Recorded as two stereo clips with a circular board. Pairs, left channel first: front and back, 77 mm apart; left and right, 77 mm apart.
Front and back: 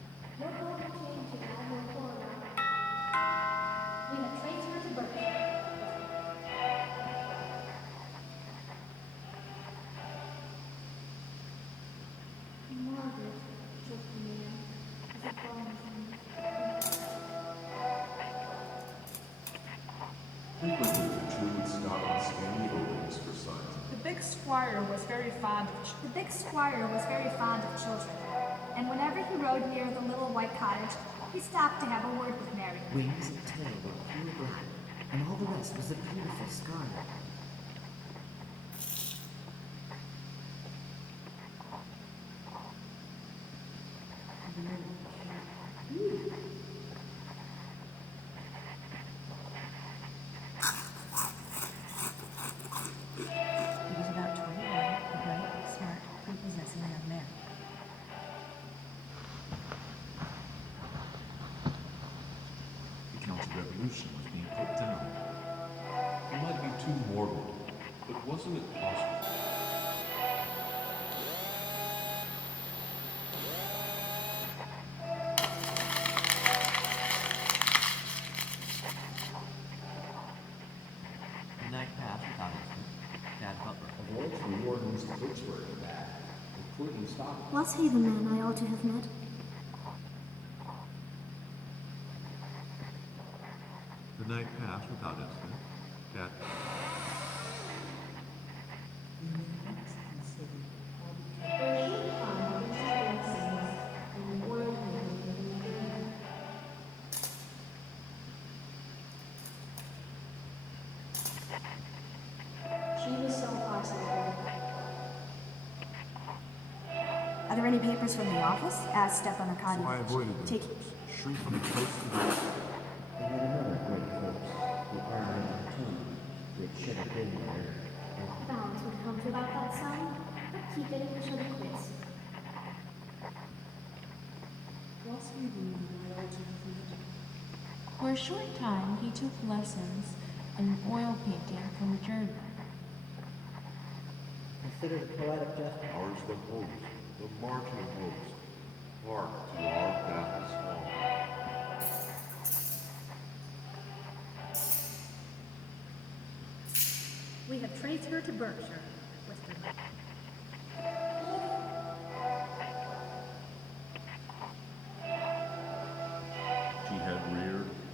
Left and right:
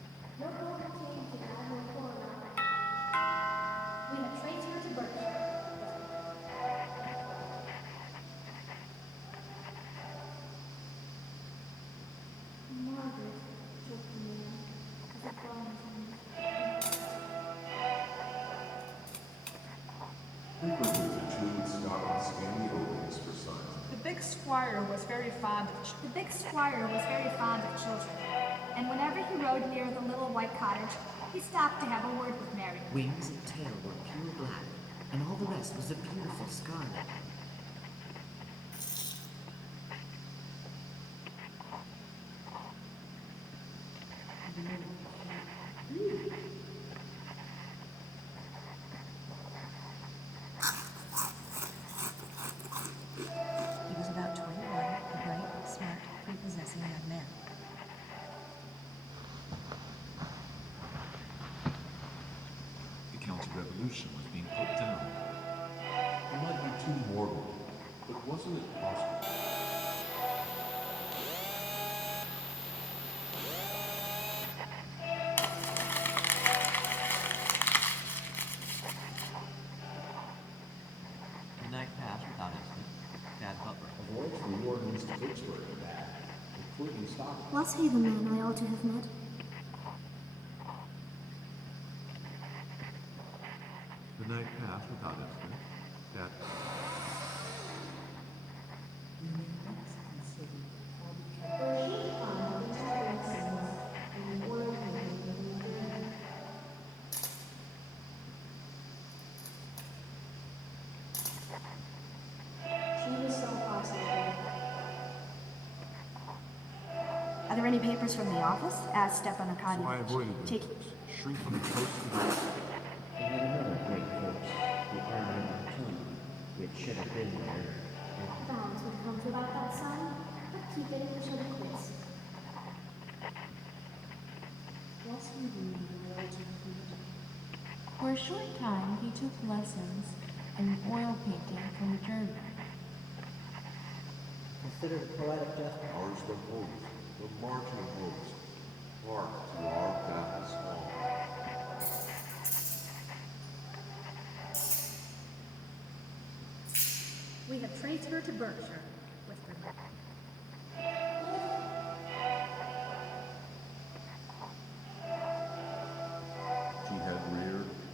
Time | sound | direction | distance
0.4 | a woman speaking | 120° left | 4.5 m
2.6 | a doorbell | 45° left | 2 m
4.1 | a woman speaking | 70° left | 8 m
12.7 | a woman speaking | 100° left | 4.5 m
16.8 | a camera shutter | 20° left | 1.8 m
20.6 | a man speaking | 85° left | 8.5 m
23.9 | a woman speaking | 145° left | 1.7 m
26.0 | a woman speaking | 145° right | 1.6 m
32.9 | a man speaking | 175° left | 2.5 m
38.7 | a dropped coin | 75° left | 1.2 m
44.5 | a woman speaking | 100° left | 4 m
50.6 | chewing | 50° right | 0.6 m
53.9 | a woman speaking | 5° right | 1.5 m
59.1 | footsteps | 100° right | 1.5 m
63.1 | a man speaking | 170° left | 1.9 m
66.3 | a man speaking | 75° left | 4.5 m
69.2 | a phone buzzing | 175° left | 1.7 m
75.4 | crumpling | 60° left | 0.8 m
81.6 | a man speaking | 30° left | 1.2 m
84.0 | a man speaking | 140° right | 5 m
87.5 | a woman speaking | 130° right | 1.6 m
94.2 | a man speaking | 80° right | 2.0 m
96.4 | a cupboard door | 120° right | 10 m
99.2 | a man speaking | 35° left | 5 m
101.6 | a woman speaking | 115° right | 8 m
107.1 | a camera shutter | 125° left | 3 m
113.0 | a woman speaking | 140° right | 8.5 m
117.5 | a woman speaking | 25° left | 1.4 m
119.7 | a man speaking | 35° right | 1.4 m
121.3 | a splash | 120° right | 2.5 m
123.2 | a man speaking | 170° left | 4.5 m
128.4 | a woman speaking | 130° right | 9 m
135.0 | a woman speaking | 120° left | 3.5 m
138.0 | a woman speaking | 85° left | 1.1 m
144.5 | a man speaking | 50° left | 3.5 m
145.9 | a man speaking | 115° right | 3.5 m
151.8 | keys jangling | 140° left | 10 m
157.5 | a woman speaking | 50° right | 2 m
161.2 | a child speaking | 85° left | 6 m
166.8 | a man speaking | 110° left | 2 m